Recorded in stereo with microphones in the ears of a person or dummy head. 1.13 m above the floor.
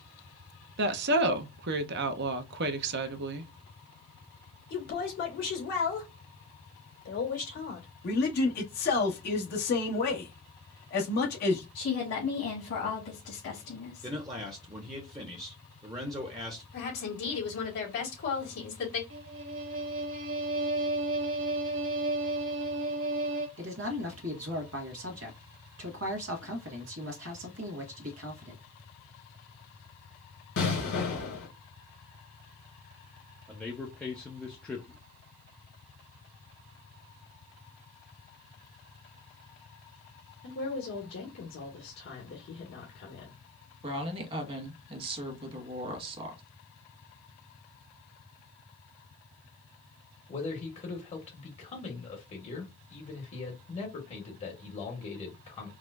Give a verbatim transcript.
That so? Queried the outlaw, quite excitedly. You boys might wish as well. They all wished hard. Religion itself is the same way. As much as... She had let me in for all this disgustingness. Then at last, when he had finished, Lorenzo asked... Perhaps indeed it was one of their best qualities that they... It is not enough to be absorbed by your subject. To acquire self-confidence, you must have something in which to be confident. A neighbor pays him this tribute. And where was old Jenkins all this time that he had not come in? Brown in the oven and served with Aurora sauce. Whether he could have helped becoming a figure, even if he had never painted that elongated comic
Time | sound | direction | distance
0.8 | a woman speaking | 60° right (ahead or behind) | 0.6 m
4.7 | a woman speaking | 60° left (ahead or behind) | 2.5 m
8.0 | a man speaking | 55° left (ahead or behind) | 1.2 m
11.8 | a woman speaking | 70° left (ahead or behind) | 1.7 m
14.0 | a man speaking | 25° right (ahead or behind) | 0.9 m
16.7 | a woman speaking | 50° left (ahead or behind) | 2.5 m
19.1 | a violin | 45° right (ahead or behind) | 0.7 m
23.6 | a man speaking | 70° right (ahead or behind) | 1.3 m
30.6 | an explosion | 70° left (ahead or behind) | 2.0 m
33.5 | a man speaking | centre (ahead or behind) | 0.6 m
40.4 | a woman speaking | 60° left (ahead or behind) | 1.2 m
43.8 | a woman speaking | 30° right (ahead or behind) | 1.3 m
50.3 | a man speaking | 30° left (ahead or behind) | 1.5 m